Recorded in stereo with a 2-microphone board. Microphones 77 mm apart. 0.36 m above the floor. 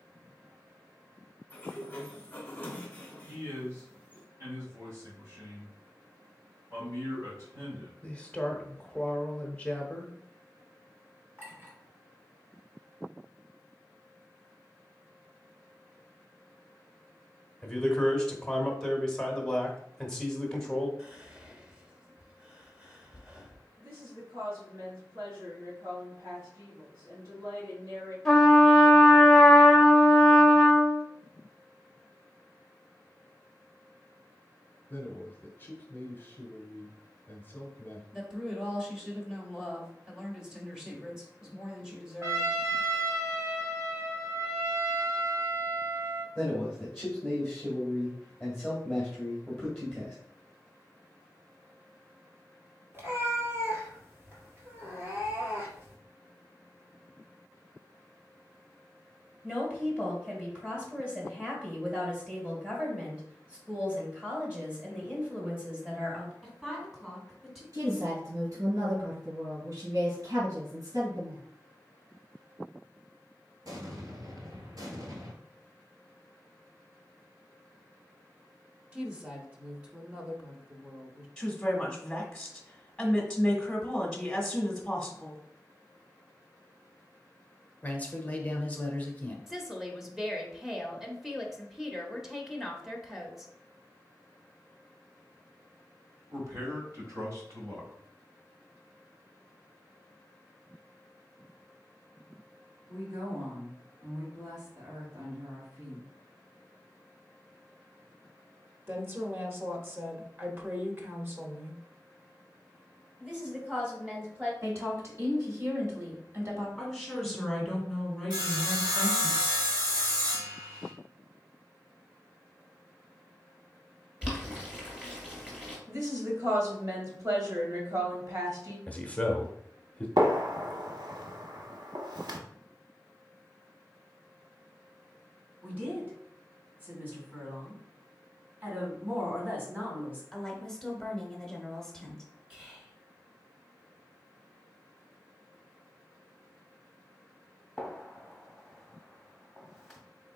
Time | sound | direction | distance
1.5 | a sliding door | 20° left (ahead or behind) | 1.2 m
3.3 | a man speaking | 50° right (ahead or behind) | 2 m
8.0 | a woman speaking | 20° left (ahead or behind) | 1.0 m
11.4 | a clink | 25° right (ahead or behind) | 2.5 m
17.6 | a man speaking | 10° left (ahead or behind) | 1.1 m
21.0 | whispering | 25° right (ahead or behind) | 1.1 m
23.8 | a woman speaking | 60° right (ahead or behind) | 2.5 m
28.2 | a trumpet | 5° left (ahead or behind) | 0.8 m
34.9 | a man speaking | 30° left (ahead or behind) | 0.9 m
38.1 | a woman speaking | 10° right (ahead or behind) | 1.6 m
42.2 | a trumpet | 45° right (ahead or behind) | 1.9 m
46.4 | a man speaking | centre (ahead or behind) | 1.6 m
52.9 | a cat meowing | 35° right (ahead or behind) | 1.8 m
59.4 | a woman speaking | 15° right (ahead or behind) | 2 m
66.4 | a woman speaking | 5° right (ahead or behind) | 2.5 m
67.7 | a woman speaking | 50° right (ahead or behind) | 2.5 m
73.7 | an explosion | 65° right (ahead or behind) | 1.2 m
78.9 | a woman speaking | 20° right (ahead or behind) | 0.8 m
81.4 | a woman speaking | 10° left (ahead or behind) | 1.4 m
87.8 | a man speaking | 25° left (ahead or behind) | 0.9 m
89.5 | a woman speaking | 5° right (ahead or behind) | 0.9 m
96.3 | a man speaking | 50° right (ahead or behind) | 1.7 m
102.9 | a woman speaking | 45° right (ahead or behind) | 2 m
108.9 | a woman speaking | 30° right (ahead or behind) | 0.9 m
113.2 | a woman speaking | 15° right (ahead or behind) | 2 m
114.6 | a woman speaking | 45° right (ahead or behind) | 1.9 m
116.8 | a woman speaking | 5° right (ahead or behind) | 2.5 m
118.3 | sawing | 75° right (ahead or behind) | 1.9 m
124.2 | boiling | 15° right (ahead or behind) | 2 m
125.9 | a woman speaking | 55° right (ahead or behind) | 1.6 m
128.9 | a man speaking | 20° left (ahead or behind) | 0.8 m
130.2 | a gunshot | 80° right | 0.9 m
135.6 | a woman speaking | 25° right (ahead or behind) | 2.5 m
140.3 | a woman speaking | 10° left (ahead or behind) | 1.0 m
142.5 | whispering | 10° right (ahead or behind) | 1.5 m
147.8 | a gunshot | centre (ahead or behind) | 1.4 m